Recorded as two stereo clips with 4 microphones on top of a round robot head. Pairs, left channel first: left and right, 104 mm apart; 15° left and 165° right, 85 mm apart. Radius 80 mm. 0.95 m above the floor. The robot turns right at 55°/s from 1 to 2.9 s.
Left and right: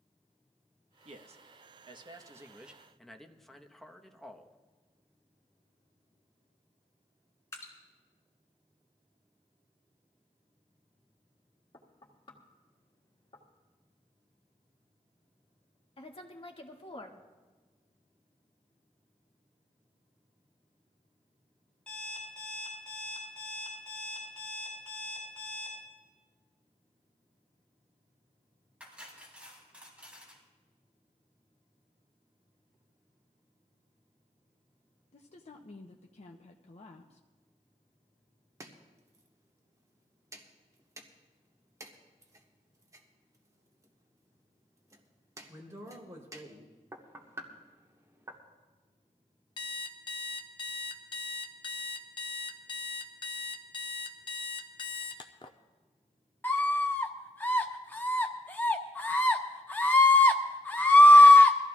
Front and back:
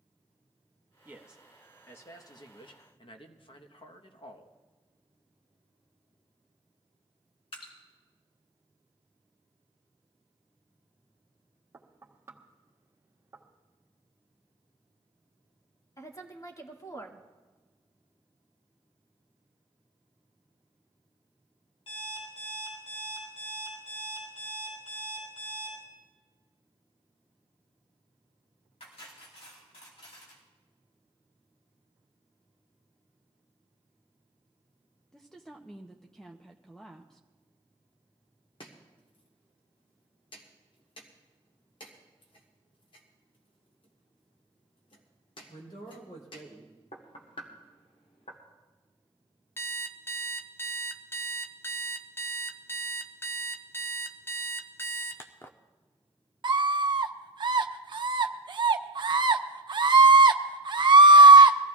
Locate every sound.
1.1 s a man speaking: 100° right, 1.2 m; by 4.6 s 5° left, 1.2 m
7.5 s dripping: 25° left, 3 m
11.7 s knocking: 135° left, 1.7 m
16.0 s a woman speaking: 60° left, 2.0 m
21.9 s an alarm clock: 10° left, 6 m
28.8 s cutlery clinking: 10° right, 3.5 m
35.1 s a woman speaking: 95° left, 0.8 m
38.6 s chopping: 30° right, 1.5 m
45.5 s a man speaking: 30° right, 3.5 m
46.9 s knocking: 25° right, 1.6 m
49.6 s an alarm clock: 65° left, 0.6 m
56.4 s a scream: 165° left, 0.9 m